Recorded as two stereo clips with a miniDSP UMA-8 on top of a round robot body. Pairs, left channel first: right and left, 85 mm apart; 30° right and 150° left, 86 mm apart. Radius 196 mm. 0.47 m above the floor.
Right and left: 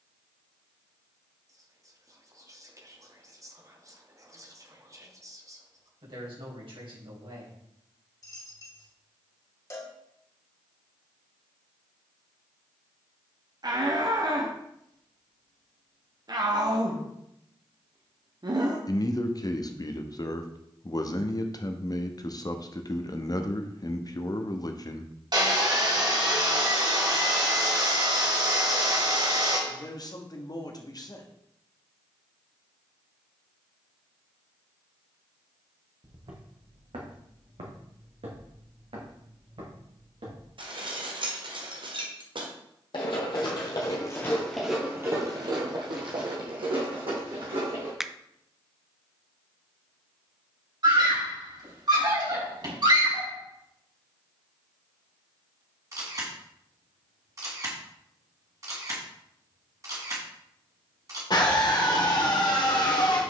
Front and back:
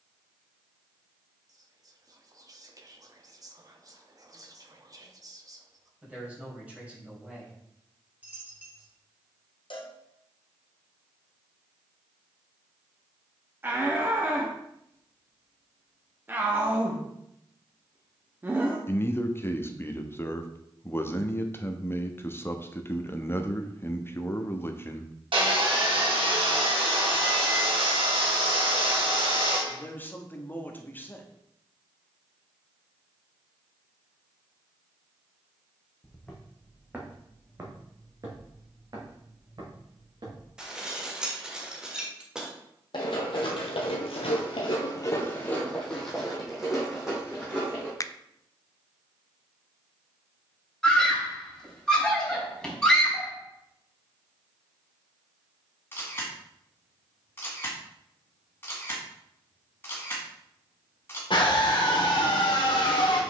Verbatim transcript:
but there is no retracing the way. Ah! Ow! In neither case, be it observed, was any attempt made to substitute another impure religion. There is something more to be said.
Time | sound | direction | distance
1.5 | whispering | 125° left | 1.6 m
6.0 | a man speaking | 75° left | 3.5 m
8.2 | a dropped coin | 135° right | 2 m
9.7 | a cowbell | 35° right | 1.5 m
13.6 | a shout | 90° left | 1.1 m
18.9 | a man speaking | 80° right | 0.9 m
25.3 | sawing | 130° left | 2.0 m
29.7 | a man speaking | 90° right | 1.3 m
36.0 | footsteps | 45° left | 1.3 m
40.6 | dishes clattering | 70° left | 1.5 m
42.9 | running footsteps | 65° right | 1.9 m
48.0 | a finger snap | 5° left | 0.6 m
50.8 | a scream | 55° left | 3.5 m
55.9 | a camera shutter | 35° left | 2.0 m
61.3 | a scream | 55° right | 2.5 m